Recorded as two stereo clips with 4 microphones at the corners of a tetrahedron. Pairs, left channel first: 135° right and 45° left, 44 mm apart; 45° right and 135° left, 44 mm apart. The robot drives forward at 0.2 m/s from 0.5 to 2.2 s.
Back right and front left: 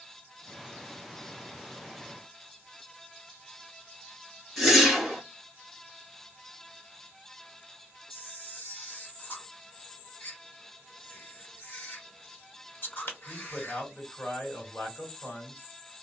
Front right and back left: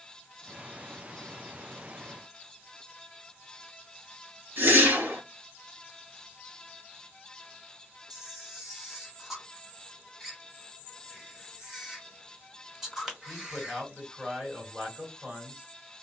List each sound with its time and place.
4.6 s a whoosh: 140° left, 1.2 m
8.1 s a camera shutter: 150° right, 1.1 m
13.2 s a man speaking: 165° right, 1.9 m